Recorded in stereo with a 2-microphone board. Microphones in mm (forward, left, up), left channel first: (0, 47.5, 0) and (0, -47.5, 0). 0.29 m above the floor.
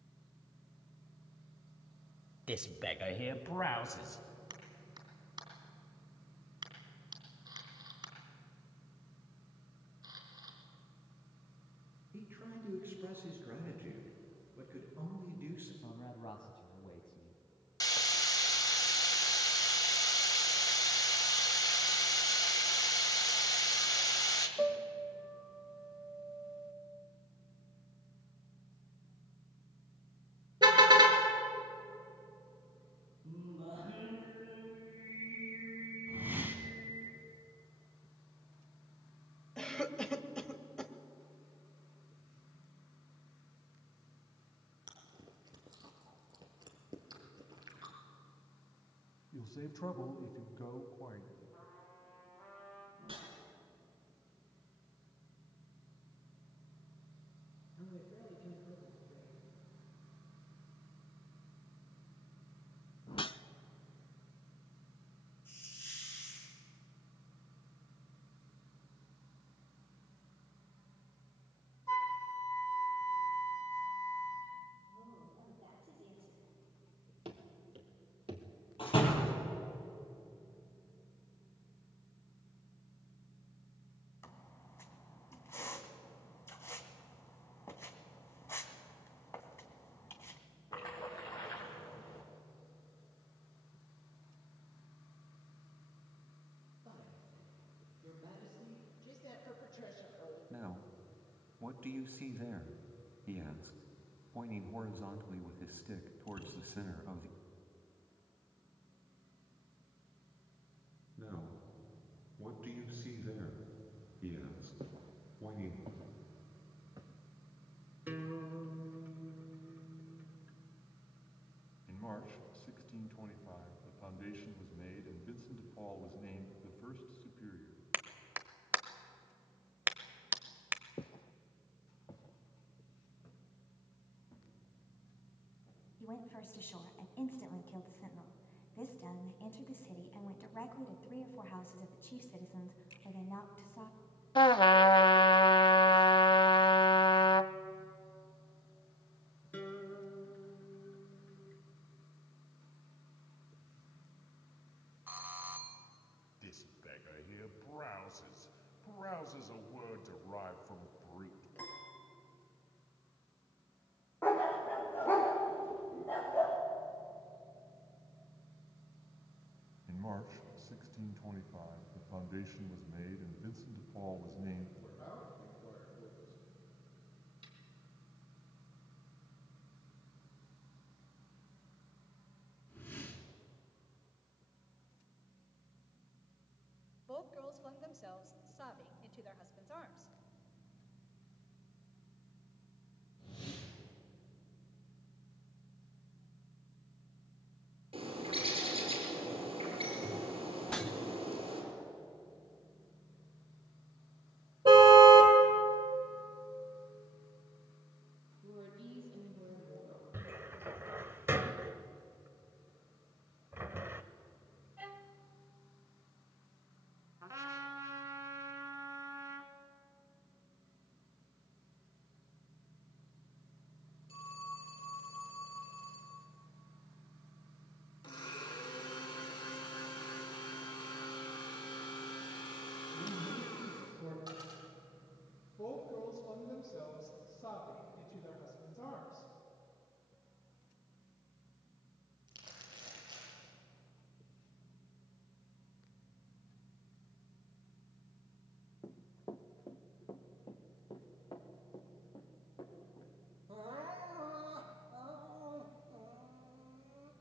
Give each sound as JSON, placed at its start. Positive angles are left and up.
{"t": 2.5, "sound": "a man speaking", "side_deg": -15, "distance_m": 1.0}
{"t": 4.5, "sound": "a clap", "side_deg": -50, "distance_m": 2.5}
{"t": 7.5, "sound": "a camera shutter", "side_deg": -40, "distance_m": 3.0}
{"t": 12.1, "sound": "a man speaking", "side_deg": -20, "distance_m": 5.0}
{"t": 15.8, "sound": "a man speaking", "side_deg": 55, "distance_m": 1.6}
{"t": 17.8, "sound": "frying", "side_deg": 40, "distance_m": 1.7}
{"t": 24.6, "sound": "a piano", "side_deg": -5, "distance_m": 1.7}
{"t": 30.6, "sound": "a car horn", "side_deg": -50, "distance_m": 2.5}
{"t": 33.2, "sound": "singing", "side_deg": -85, "distance_m": 8.5}
{"t": 36.1, "sound": "a whoosh", "side_deg": -20, "distance_m": 1.5}
{"t": 39.6, "sound": "a cough", "side_deg": 10, "distance_m": 1.2}
{"t": 44.9, "sound": "chewing", "side_deg": -45, "distance_m": 2.0}
{"t": 49.3, "sound": "a man speaking", "side_deg": 40, "distance_m": 1.7}
{"t": 51.5, "sound": "a trumpet", "side_deg": 15, "distance_m": 6.0}
{"t": 53.0, "sound": "a whoosh", "side_deg": -70, "distance_m": 4.5}
{"t": 57.8, "sound": "a man speaking", "side_deg": 30, "distance_m": 3.5}
{"t": 63.1, "sound": "a whoosh", "side_deg": 65, "distance_m": 0.5}
{"t": 65.5, "sound": "a hiss", "side_deg": 25, "distance_m": 4.5}
{"t": 71.9, "sound": "a flute", "side_deg": 30, "distance_m": 2.5}
{"t": 74.9, "sound": "a woman speaking", "side_deg": -80, "distance_m": 10.0}
{"t": 77.2, "sound": "running footsteps", "side_deg": -80, "distance_m": 3.0}
{"t": 78.8, "sound": "a door slam", "side_deg": 60, "distance_m": 5.0}
{"t": 84.2, "sound": "a squeak", "side_deg": 25, "distance_m": 1.6}
{"t": 90.7, "sound": "a splash", "side_deg": 40, "distance_m": 6.0}
{"t": 96.8, "sound": "a man speaking", "side_deg": -45, "distance_m": 8.5}
{"t": 99.0, "sound": "a woman speaking", "side_deg": 45, "distance_m": 5.5}
{"t": 100.5, "sound": "a man speaking", "side_deg": -20, "distance_m": 1.8}
{"t": 106.3, "sound": "a bicycle bell", "side_deg": -70, "distance_m": 3.0}
{"t": 111.2, "sound": "a man speaking", "side_deg": -20, "distance_m": 4.5}
{"t": 114.8, "sound": "footsteps", "side_deg": -80, "distance_m": 2.0}
{"t": 118.1, "sound": "a guitar", "side_deg": -20, "distance_m": 1.8}
{"t": 121.9, "sound": "a man speaking", "side_deg": 15, "distance_m": 2.0}
{"t": 127.9, "sound": "a clap", "side_deg": -20, "distance_m": 0.7}
{"t": 131.0, "sound": "footsteps", "side_deg": 70, "distance_m": 0.6}
{"t": 136.0, "sound": "a woman speaking", "side_deg": 20, "distance_m": 2.0}
{"t": 142.9, "sound": "a finger snap", "side_deg": 70, "distance_m": 5.0}
{"t": 144.3, "sound": "a trumpet", "side_deg": 55, "distance_m": 0.6}
{"t": 149.5, "sound": "a guitar", "side_deg": 20, "distance_m": 2.5}
{"t": 155.1, "sound": "a doorbell", "side_deg": -20, "distance_m": 1.4}
{"t": 156.4, "sound": "a man speaking", "side_deg": 35, "distance_m": 1.7}
{"t": 161.6, "sound": "a piano", "side_deg": 20, "distance_m": 3.0}
{"t": 164.2, "sound": "a dog barking", "side_deg": 20, "distance_m": 4.5}
{"t": 169.9, "sound": "a man speaking", "side_deg": -35, "distance_m": 1.5}
{"t": 174.8, "sound": "a man speaking", "side_deg": 25, "distance_m": 8.0}
{"t": 177.4, "sound": "a snare drum", "side_deg": -65, "distance_m": 3.0}
{"t": 182.7, "sound": "a whoosh", "side_deg": 20, "distance_m": 1.9}
{"t": 187.1, "sound": "a woman speaking", "side_deg": -5, "distance_m": 1.2}
{"t": 193.2, "sound": "a whoosh", "side_deg": 50, "distance_m": 4.5}
{"t": 197.9, "sound": "a bird", "side_deg": -80, "distance_m": 5.5}
{"t": 200.6, "sound": "a whoosh", "side_deg": 10, "distance_m": 1.6}
{"t": 204.7, "sound": "a car horn", "side_deg": -60, "distance_m": 2.5}
{"t": 208.4, "sound": "a woman speaking", "side_deg": -70, "distance_m": 8.5}
{"t": 210.1, "sound": "a cupboard door", "side_deg": -25, "distance_m": 0.8}
{"t": 214.8, "sound": "a violin", "side_deg": -20, "distance_m": 1.5}
{"t": 217.2, "sound": "a trumpet", "side_deg": -30, "distance_m": 1.8}
{"t": 224.1, "sound": "a phone ringing", "side_deg": 70, "distance_m": 4.0}
{"t": 228.0, "sound": "a blender", "side_deg": 55, "distance_m": 3.0}
{"t": 232.9, "sound": "a man speaking", "side_deg": -20, "distance_m": 6.0}
{"t": 234.3, "sound": "a dropped coin", "side_deg": -45, "distance_m": 5.0}
{"t": 235.6, "sound": "a woman speaking", "side_deg": 30, "distance_m": 9.5}
{"t": 242.3, "sound": "crumpling", "side_deg": -50, "distance_m": 7.0}
{"t": 248.8, "sound": "running footsteps", "side_deg": 30, "distance_m": 0.9}
{"t": 253.5, "sound": "crying", "side_deg": -80, "distance_m": 2.5}